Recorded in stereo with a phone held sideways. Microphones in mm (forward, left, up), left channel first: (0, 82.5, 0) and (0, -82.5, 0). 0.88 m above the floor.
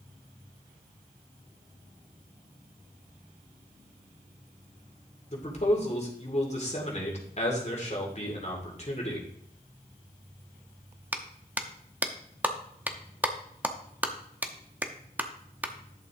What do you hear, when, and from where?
5.3 s a man speaking: 40° left (ahead or behind), 2.5 m
11.1 s a clap: 10° right (ahead or behind), 0.8 m